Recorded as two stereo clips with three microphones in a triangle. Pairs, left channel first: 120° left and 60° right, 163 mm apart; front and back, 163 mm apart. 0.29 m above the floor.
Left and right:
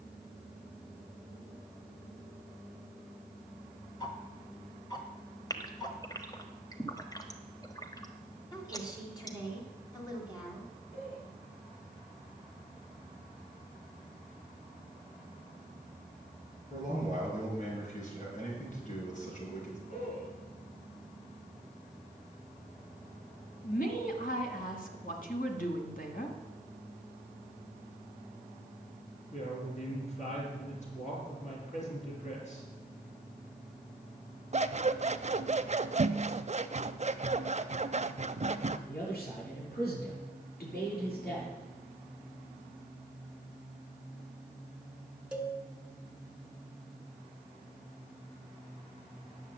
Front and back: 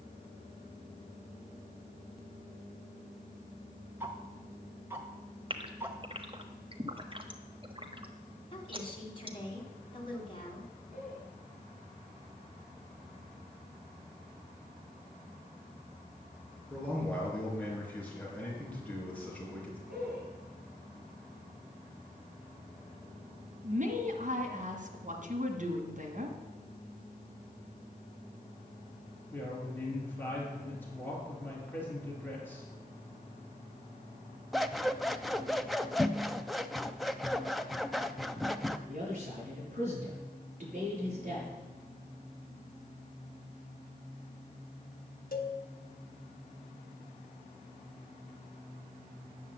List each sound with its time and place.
4.0 s ticking: 120° left, 1.5 m
5.5 s a gasp: 165° left, 1.2 m
8.5 s a woman speaking: 55° left, 3 m
10.9 s a man speaking: 165° left, 5.5 m
16.7 s a man speaking: 80° left, 4.5 m
19.9 s a man speaking: 165° left, 6 m
23.6 s a woman speaking: 145° left, 2 m
29.3 s a woman speaking: 75° left, 5 m
34.5 s scissors: 90° right, 0.5 m
38.9 s a man speaking: 140° left, 6 m
45.3 s a cowbell: 20° left, 1.6 m